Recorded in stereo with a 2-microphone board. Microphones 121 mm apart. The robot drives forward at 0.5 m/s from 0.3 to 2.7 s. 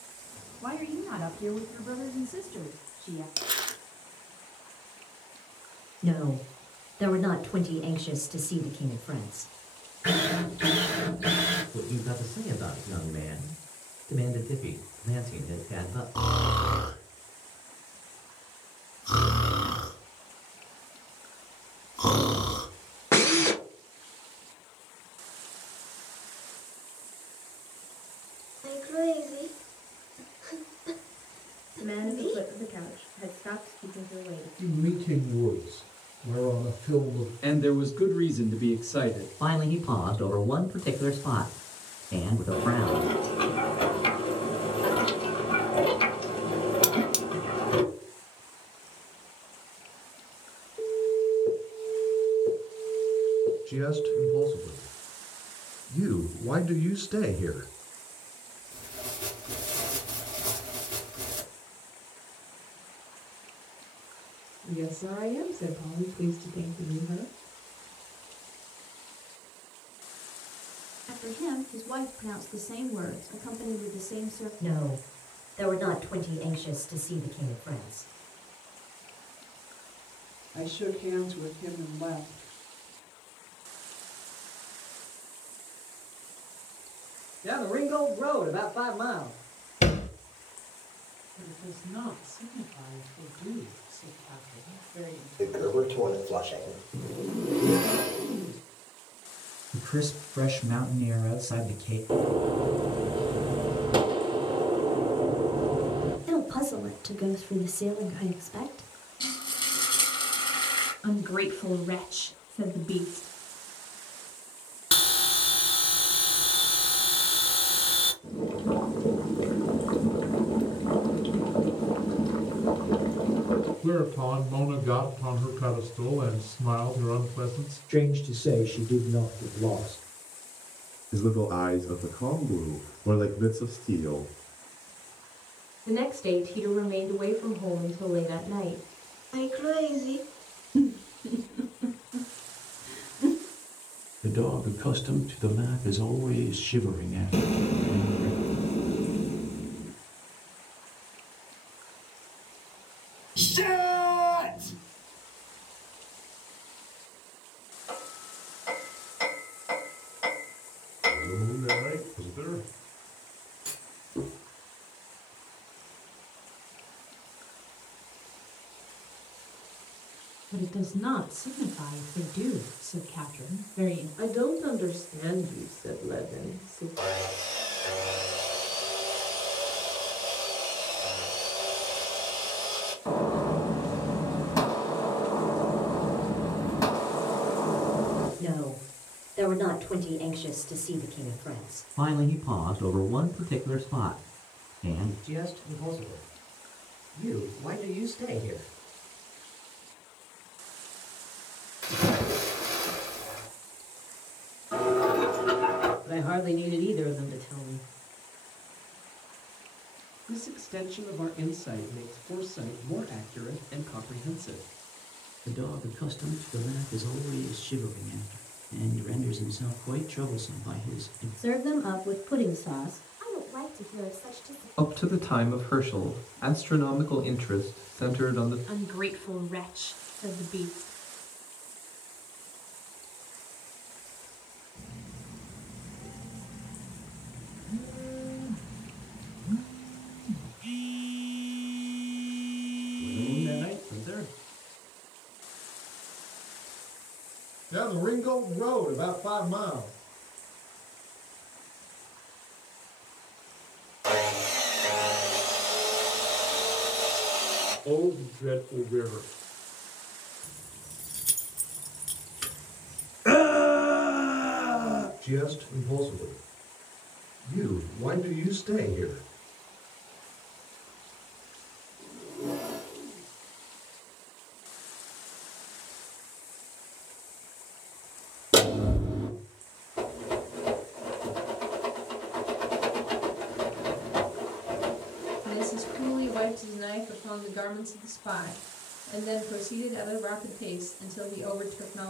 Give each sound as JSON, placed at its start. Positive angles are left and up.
{"t": 0.6, "sound": "a woman speaking", "side_deg": -20, "distance_m": 1.3}
{"t": 3.4, "sound": "crumpling", "side_deg": -40, "distance_m": 0.6}
{"t": 6.0, "sound": "a woman speaking", "side_deg": -5, "distance_m": 1.8}
{"t": 10.0, "sound": "a drill", "side_deg": -15, "distance_m": 2.0}
{"t": 11.7, "sound": "a man speaking", "side_deg": 5, "distance_m": 1.9}
{"t": 16.1, "sound": "snoring", "side_deg": 30, "distance_m": 1.4}
{"t": 23.1, "sound": "a drill", "side_deg": 20, "distance_m": 0.9}
{"t": 28.6, "sound": "laughter", "side_deg": -30, "distance_m": 1.7}
{"t": 31.8, "sound": "a woman speaking", "side_deg": 10, "distance_m": 1.4}
{"t": 34.6, "sound": "a man speaking", "side_deg": -25, "distance_m": 1.4}
{"t": 37.4, "sound": "a man speaking", "side_deg": 20, "distance_m": 1.3}
{"t": 39.4, "sound": "a man speaking", "side_deg": 15, "distance_m": 1.4}
{"t": 42.5, "sound": "dishes clattering", "side_deg": 45, "distance_m": 1.3}
{"t": 46.8, "sound": "cutlery clinking", "side_deg": -10, "distance_m": 0.7}
{"t": 50.8, "sound": "an alarm", "side_deg": -10, "distance_m": 1.9}
{"t": 53.7, "sound": "a man speaking", "side_deg": -5, "distance_m": 1.1}
{"t": 58.7, "sound": "tearing paper", "side_deg": -35, "distance_m": 2.5}
{"t": 64.6, "sound": "a woman speaking", "side_deg": -20, "distance_m": 1.6}
{"t": 71.1, "sound": "a woman speaking", "side_deg": 5, "distance_m": 1.7}
{"t": 74.6, "sound": "a woman speaking", "side_deg": 15, "distance_m": 2.0}
{"t": 80.5, "sound": "a woman speaking", "side_deg": -25, "distance_m": 3.0}
{"t": 87.4, "sound": "a man speaking", "side_deg": -20, "distance_m": 1.6}
{"t": 89.8, "sound": "a thud", "side_deg": 90, "distance_m": 0.5}
{"t": 91.4, "sound": "a woman speaking", "side_deg": -25, "distance_m": 2.0}
{"t": 95.4, "sound": "a toilet flushing", "side_deg": -25, "distance_m": 1.7}
{"t": 96.9, "sound": "a zipper", "side_deg": -10, "distance_m": 2.5}
{"t": 99.7, "sound": "a man speaking", "side_deg": -30, "distance_m": 1.3}
{"t": 102.1, "sound": "a gunshot", "side_deg": -40, "distance_m": 0.6}
{"t": 106.3, "sound": "a woman speaking", "side_deg": -5, "distance_m": 1.3}
{"t": 109.2, "sound": "frying", "side_deg": 40, "distance_m": 0.9}
{"t": 111.0, "sound": "a woman speaking", "side_deg": 20, "distance_m": 1.1}
{"t": 114.9, "sound": "a bell", "side_deg": 50, "distance_m": 0.5}
{"t": 118.2, "sound": "boiling", "side_deg": 40, "distance_m": 0.9}
{"t": 123.8, "sound": "a man speaking", "side_deg": -25, "distance_m": 1.8}
{"t": 127.9, "sound": "a man speaking", "side_deg": -5, "distance_m": 2.0}
{"t": 131.1, "sound": "a man speaking", "side_deg": 30, "distance_m": 1.4}
{"t": 135.9, "sound": "a woman speaking", "side_deg": -25, "distance_m": 1.4}
{"t": 139.3, "sound": "laughter", "side_deg": 0, "distance_m": 1.5}
{"t": 140.8, "sound": "a giggle", "side_deg": -30, "distance_m": 2.5}
{"t": 144.2, "sound": "a man speaking", "side_deg": -25, "distance_m": 1.8}
{"t": 147.3, "sound": "an explosion", "side_deg": 60, "distance_m": 0.9}
{"t": 153.4, "sound": "a shout", "side_deg": 35, "distance_m": 1.7}
{"t": 157.9, "sound": "hammering", "side_deg": -20, "distance_m": 2.5}
{"t": 161.1, "sound": "a man speaking", "side_deg": -30, "distance_m": 1.4}
{"t": 163.7, "sound": "a clunk", "side_deg": -5, "distance_m": 1.7}
{"t": 170.5, "sound": "a woman speaking", "side_deg": 0, "distance_m": 1.4}
{"t": 174.2, "sound": "a woman speaking", "side_deg": -20, "distance_m": 1.7}
{"t": 177.0, "sound": "sawing", "side_deg": 30, "distance_m": 1.5}
{"t": 183.1, "sound": "a gunshot", "side_deg": 25, "distance_m": 0.9}
{"t": 188.4, "sound": "a woman speaking", "side_deg": -5, "distance_m": 3.0}
{"t": 192.0, "sound": "a man speaking", "side_deg": -25, "distance_m": 1.4}
{"t": 195.2, "sound": "a man speaking", "side_deg": -25, "distance_m": 1.8}
{"t": 201.8, "sound": "a splash", "side_deg": -30, "distance_m": 1.2}
{"t": 204.7, "sound": "dishes clattering", "side_deg": 0, "distance_m": 3.0}
{"t": 206.1, "sound": "a woman speaking", "side_deg": -20, "distance_m": 2.0}
{"t": 210.3, "sound": "a man speaking", "side_deg": 5, "distance_m": 1.5}
{"t": 215.4, "sound": "a man speaking", "side_deg": 0, "distance_m": 1.6}
{"t": 221.4, "sound": "a woman speaking", "side_deg": 15, "distance_m": 1.3}
{"t": 223.2, "sound": "a woman speaking", "side_deg": -25, "distance_m": 1.2}
{"t": 224.8, "sound": "a man speaking", "side_deg": 15, "distance_m": 1.2}
{"t": 228.7, "sound": "a woman speaking", "side_deg": -15, "distance_m": 1.1}
{"t": 234.8, "sound": "a phone buzzing", "side_deg": 30, "distance_m": 0.9}
{"t": 240.6, "sound": "a phone buzzing", "side_deg": -80, "distance_m": 0.5}
{"t": 243.0, "sound": "a man speaking", "side_deg": 25, "distance_m": 1.1}
{"t": 247.7, "sound": "a man speaking", "side_deg": 35, "distance_m": 1.7}
{"t": 254.0, "sound": "sawing", "side_deg": -25, "distance_m": 1.5}
{"t": 257.9, "sound": "a man speaking", "side_deg": 0, "distance_m": 2.0}
{"t": 260.4, "sound": "keys jangling", "side_deg": 0, "distance_m": 0.9}
{"t": 263.2, "sound": "a shout", "side_deg": 20, "distance_m": 1.2}
{"t": 265.2, "sound": "a man speaking", "side_deg": -20, "distance_m": 2.0}
{"t": 272.0, "sound": "a zipper", "side_deg": -5, "distance_m": 2.5}
{"t": 278.5, "sound": "a door slam", "side_deg": -35, "distance_m": 2.5}
{"t": 280.0, "sound": "a rattle", "side_deg": -5, "distance_m": 2.5}
{"t": 285.4, "sound": "a woman speaking", "side_deg": 30, "distance_m": 1.9}